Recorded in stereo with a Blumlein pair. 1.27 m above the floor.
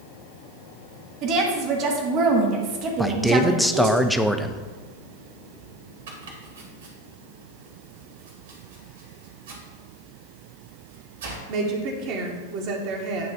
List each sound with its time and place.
1.2 s a woman speaking: 35° right, 1.5 m
3.0 s a man speaking: straight ahead, 0.6 m
6.1 s chopping: 60° right, 1.9 m
11.5 s a woman speaking: 45° right, 1.2 m